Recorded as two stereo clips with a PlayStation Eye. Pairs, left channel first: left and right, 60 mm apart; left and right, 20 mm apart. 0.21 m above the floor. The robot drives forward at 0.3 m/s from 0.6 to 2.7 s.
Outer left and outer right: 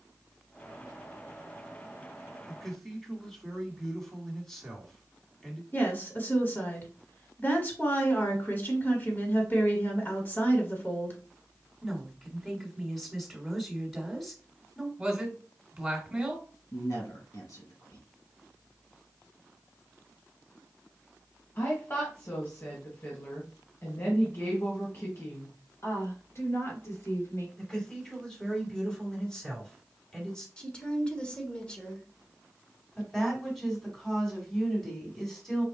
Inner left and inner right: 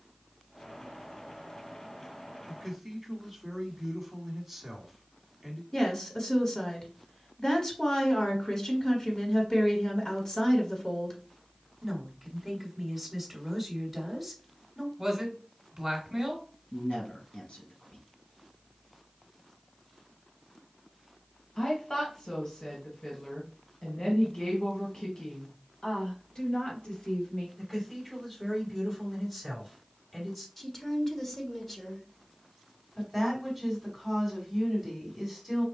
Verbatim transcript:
A cathedral is very beautiful in itself, and Yes, a suicide. That's why our Christian countrymen have buried him outside of the fold. No one can think of me as Mister Rosier does. No. Was it blackmail? Never, answered the Queen. I thought so, said the fiddler, and then he gave over kicking. Ah, do not deceive me. The cathedral is very beautiful in itself, and it's... She turned to the signature. But that which is the cause of unity is still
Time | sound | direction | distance
2.5 | a man speaking | 5° left (ahead or behind) | 1.3 m
5.7 | a woman speaking | 35° left (ahead or behind) | 1.6 m
11.8 | a woman speaking | centre (ahead or behind) | 1.7 m
15.0 | a man speaking | 15° right (ahead or behind) | 1.8 m
16.7 | a man speaking | 70° left (ahead or behind) | 2.5 m
21.6 | a woman speaking | 40° left (ahead or behind) | 1.2 m
25.8 | a woman speaking | 50° left (ahead or behind) | 2.5 m
27.6 | a man speaking | 10° left (ahead or behind) | 2 m
30.6 | a woman speaking | 15° left (ahead or behind) | 1.0 m
33.0 | a woman speaking | 5° left (ahead or behind) | 2 m